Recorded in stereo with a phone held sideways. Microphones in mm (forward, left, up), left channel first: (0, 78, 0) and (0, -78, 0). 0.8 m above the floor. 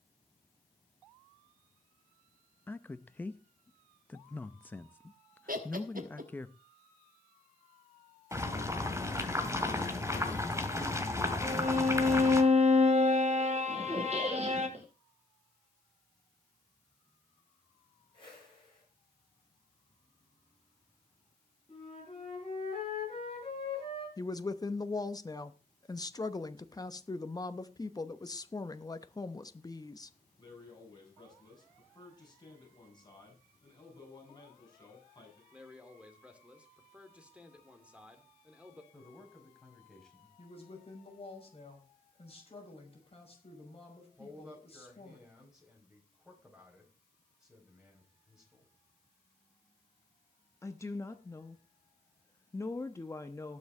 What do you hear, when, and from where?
2.7 s a man speaking: 10° left (ahead or behind), 0.7 m
5.5 s laughter: 65° right (ahead or behind), 1.2 m
8.3 s boiling: 20° right (ahead or behind), 1.7 m
11.4 s a violin: 45° right (ahead or behind), 2.5 m
13.7 s a squeak: 45° right (ahead or behind), 4.5 m
18.1 s a whoosh: 30° left (ahead or behind), 8.5 m
21.7 s a flute: 35° left (ahead or behind), 8 m
24.2 s a woman speaking: 25° left (ahead or behind), 0.9 m
30.4 s a man speaking: 25° left (ahead or behind), 8 m
35.5 s a man speaking: 5° right (ahead or behind), 2.5 m
38.9 s a man speaking: 5° left (ahead or behind), 4.5 m
40.4 s a woman speaking: 40° left (ahead or behind), 5.5 m
44.2 s a man speaking: 5° right (ahead or behind), 4 m
50.6 s a woman speaking: 20° left (ahead or behind), 0.9 m